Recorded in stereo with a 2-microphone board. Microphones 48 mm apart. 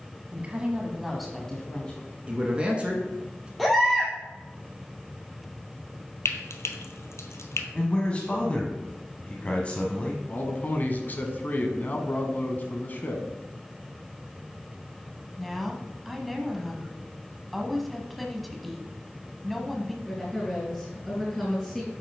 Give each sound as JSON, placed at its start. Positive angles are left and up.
{"t": 0.3, "sound": "a woman speaking", "side_deg": -30, "distance_m": 1.5}
{"t": 2.3, "sound": "a man speaking", "side_deg": -25, "distance_m": 2.0}
{"t": 3.6, "sound": "a baby crying", "side_deg": 5, "distance_m": 3.0}
{"t": 6.2, "sound": "frying", "side_deg": 75, "distance_m": 0.9}
{"t": 7.8, "sound": "a man speaking", "side_deg": 25, "distance_m": 1.1}
{"t": 10.3, "sound": "a man speaking", "side_deg": 40, "distance_m": 1.3}
{"t": 15.4, "sound": "a woman speaking", "side_deg": 0, "distance_m": 1.1}
{"t": 20.1, "sound": "a woman speaking", "side_deg": 10, "distance_m": 4.0}